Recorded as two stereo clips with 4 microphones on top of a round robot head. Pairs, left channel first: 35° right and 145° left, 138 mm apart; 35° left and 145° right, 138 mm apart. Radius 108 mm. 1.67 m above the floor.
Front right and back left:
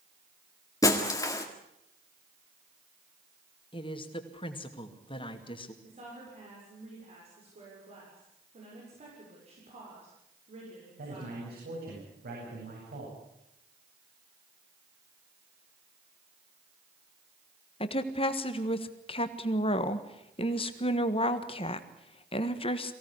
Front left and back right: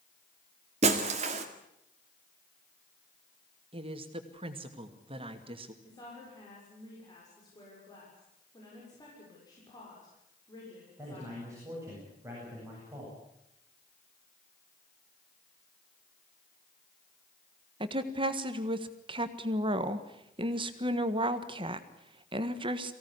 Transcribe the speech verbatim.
It is the principle that I dislike. She saw her pass and repass the square of glass, when unexpectedly she paused, rigid as That is my misfortune, rather than my fault. I took passage with Captain Rowe in the schooner Wildcat, and after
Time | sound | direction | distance
0.8 | breaking glass | 100° right | 1.8 m
3.7 | a woman speaking | 90° right | 2.5 m
5.8 | a woman speaking | 100° left | 7 m
11.0 | a man speaking | 145° left | 9 m
17.8 | a woman speaking | 90° right | 1.5 m